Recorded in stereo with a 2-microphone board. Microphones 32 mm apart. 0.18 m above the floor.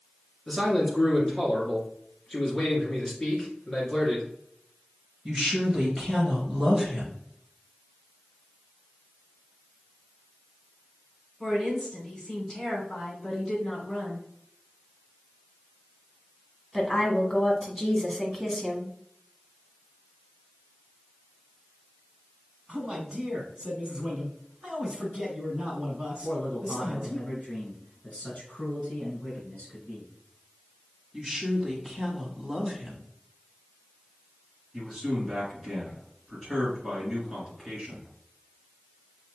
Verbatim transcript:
The silence grew intolerable. She was waiting for me to speak, and I blurted, "You surely cannot love him." For an instant he seemed terrified, but he did not run. "But I will go up to Jesus and kiss him." "Oh, my dear," said Missus Wyndham, "I always forget you are not one of us." Poor little Anna had never dreamed that such cruelty and wickedness could be. "You surely cannot love him." He was soon back again, perturbed by a new complication.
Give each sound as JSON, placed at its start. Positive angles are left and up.
{"t": 0.5, "sound": "a man speaking", "side_deg": 15, "distance_m": 2.0}
{"t": 5.2, "sound": "a woman speaking", "side_deg": -5, "distance_m": 2.5}
{"t": 11.4, "sound": "a woman speaking", "side_deg": 20, "distance_m": 2.0}
{"t": 16.7, "sound": "a woman speaking", "side_deg": 15, "distance_m": 1.2}
{"t": 22.7, "sound": "a man speaking", "side_deg": -25, "distance_m": 1.4}
{"t": 26.2, "sound": "a man speaking", "side_deg": 40, "distance_m": 3.0}
{"t": 31.1, "sound": "a woman speaking", "side_deg": -25, "distance_m": 1.2}
{"t": 34.7, "sound": "a man speaking", "side_deg": -5, "distance_m": 2.0}